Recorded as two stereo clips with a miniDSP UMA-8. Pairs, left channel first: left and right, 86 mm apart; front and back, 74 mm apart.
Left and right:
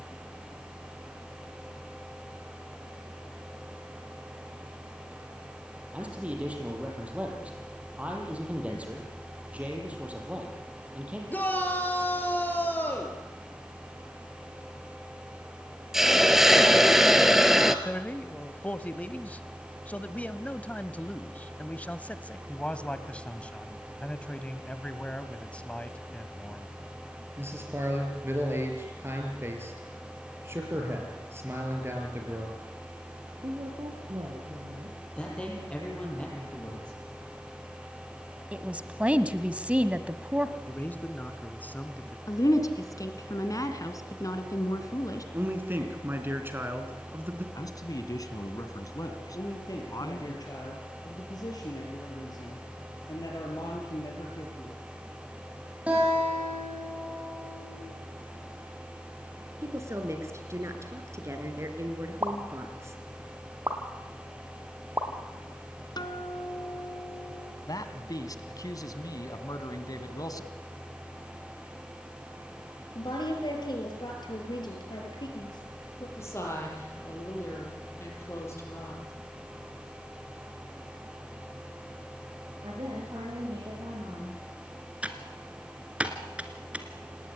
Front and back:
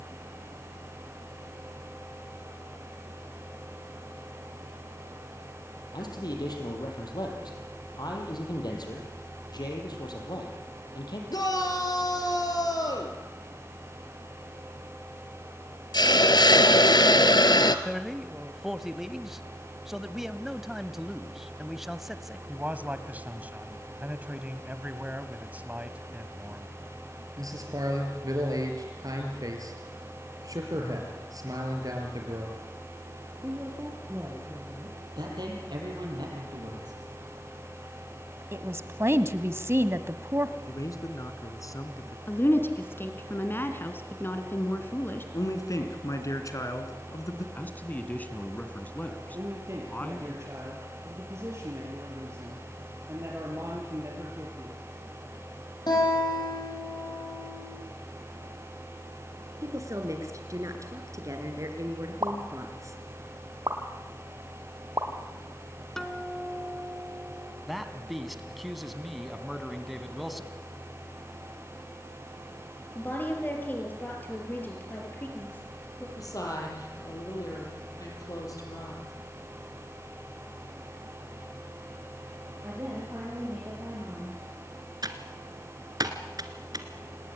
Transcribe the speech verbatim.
As to the additional reference letters, I is a condenser, J is source of light, and K... Goal! thirty or forty leagues, so that we have no time to lose, and we shall set sail. He was like the sunshine, penetrating everywhere with its light and warmth. Missus Parley, middle-aged, kind-faced, shook her head, smiling down at the girl. We were both married, that day everyone met afterwards. It was plain to be seen that the poor... He raised the knocker with some difficulty. A lunatic escaped from a madhouse could not have been more foolish. Only think, my dear child, of the... As to the additional reference letters... Only think, my dear child, of the position that you're losing, and that our monarchy never took you. People so mixed do not talk together in their inward home haunts. That beast accuses me of murdering David Wilson. The body of their king was brought to a regent by the Cretans. Look aside, a leader, and closed her eyes. I then finally made up my mind.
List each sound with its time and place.
5.9 s a man speaking: 15° right, 6 m
11.3 s a shout: 25° left, 4 m
15.9 s a hiss: 5° right, 1.3 m
17.9 s a man speaking: 105° left, 0.9 m
22.5 s a man speaking: 145° left, 1.6 m
27.4 s a man speaking: 150° right, 5.5 m
33.4 s a woman speaking: 120° right, 4.5 m
35.2 s a man speaking: 170° left, 8 m
38.5 s a woman speaking: 155° right, 1.2 m
40.7 s a man speaking: 25° left, 2 m
42.3 s a woman speaking: 55° left, 2.5 m
45.3 s a man speaking: 30° right, 3 m
47.5 s a man speaking: 60° left, 2.5 m
49.3 s a man speaking: 130° left, 4.5 m
55.9 s a guitar: 15° right, 9 m
59.6 s a woman speaking: 140° right, 3.5 m
62.2 s a pop: 145° right, 3 m
66.0 s a guitar: 85° left, 1.8 m
67.6 s a man speaking: 90° left, 1.9 m
73.0 s a woman speaking: 65° left, 6 m
76.2 s a woman speaking: 35° left, 7.5 m
82.6 s a woman speaking: 125° right, 7 m
85.0 s typing on a keyboard: 165° right, 1.7 m